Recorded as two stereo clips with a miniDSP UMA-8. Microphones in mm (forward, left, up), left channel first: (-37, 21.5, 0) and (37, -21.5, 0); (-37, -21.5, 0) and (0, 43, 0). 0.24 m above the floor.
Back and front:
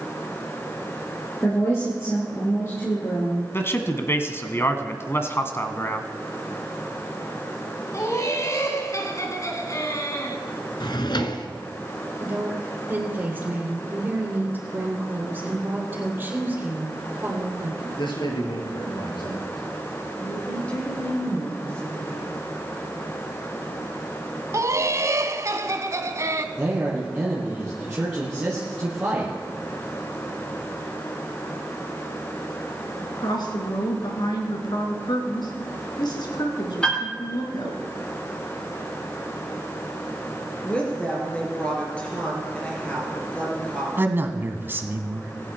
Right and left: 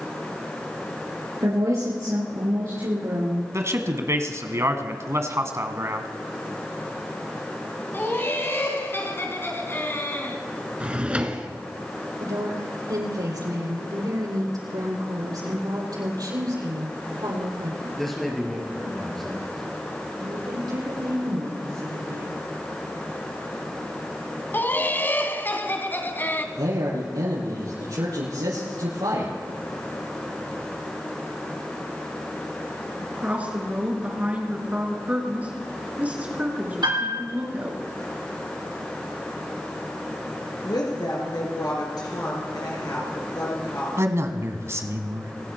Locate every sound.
1.4 s a woman speaking: 95° left, 5 m
3.5 s a man speaking: 100° left, 1.7 m
7.9 s laughter: 170° right, 2.5 m
10.8 s a drawer: 135° left, 1.3 m
12.2 s a woman speaking: 40° left, 8 m
18.0 s a man speaking: 155° left, 5 m
20.2 s a woman speaking: 75° left, 7.5 m
24.5 s laughter: 65° right, 1.4 m
26.6 s a man speaking: 45° left, 6.5 m
33.0 s a woman speaking: 130° left, 3.5 m
36.8 s a piano: 70° left, 9 m
40.6 s a woman speaking: 135° right, 3.5 m
44.0 s a man speaking: 25° left, 1.7 m